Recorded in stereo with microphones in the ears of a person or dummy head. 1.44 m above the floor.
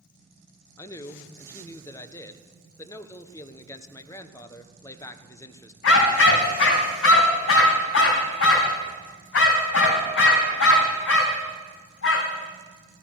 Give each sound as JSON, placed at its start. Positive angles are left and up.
{"t": 0.8, "sound": "a man speaking", "side_deg": 20, "distance_m": 0.9}
{"t": 5.8, "sound": "a dog barking", "side_deg": 70, "distance_m": 3.0}